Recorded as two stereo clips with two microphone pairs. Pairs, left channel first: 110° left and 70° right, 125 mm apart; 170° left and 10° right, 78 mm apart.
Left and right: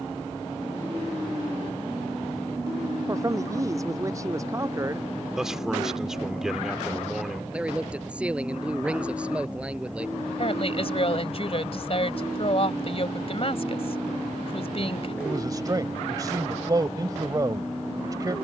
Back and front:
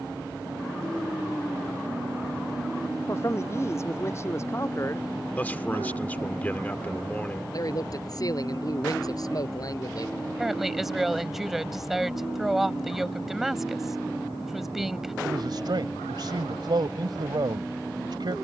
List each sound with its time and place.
3.1 s a man speaking: 135° right
5.4 s a man speaking: 150° right
7.5 s a man speaking: 150° right
10.4 s a woman speaking: 80° left
15.2 s a man speaking: 10° right